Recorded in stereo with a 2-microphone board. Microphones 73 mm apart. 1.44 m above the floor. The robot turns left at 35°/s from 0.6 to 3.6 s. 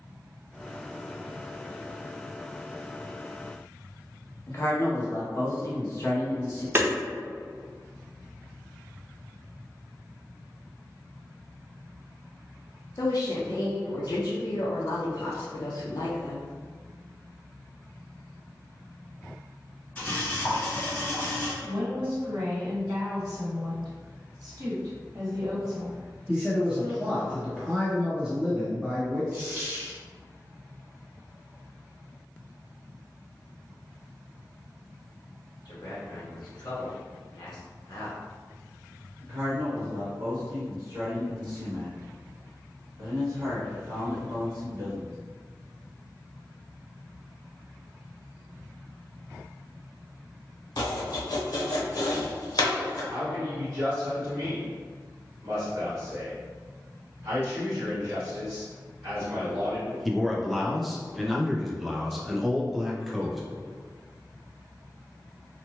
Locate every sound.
4.5 s a man speaking: 40° left (ahead or behind), 0.8 m
6.8 s hammering: 35° right (ahead or behind), 0.7 m
13.0 s a woman speaking: 60° left (ahead or behind), 0.8 m
20.0 s cutlery clinking: 25° left (ahead or behind), 0.8 m
21.6 s a woman speaking: 65° right (ahead or behind), 1.5 m
26.3 s a man speaking: 5° right (ahead or behind), 1.1 m
29.3 s a dropped coin: 30° right (ahead or behind), 1.1 m
35.6 s a man speaking: 75° left (ahead or behind), 1.4 m
39.2 s a man speaking: 50° right (ahead or behind), 1.3 m
50.8 s chopping: 65° left (ahead or behind), 0.7 m
53.1 s a man speaking: 60° right (ahead or behind), 1.2 m
60.0 s a man speaking: centre (ahead or behind), 0.5 m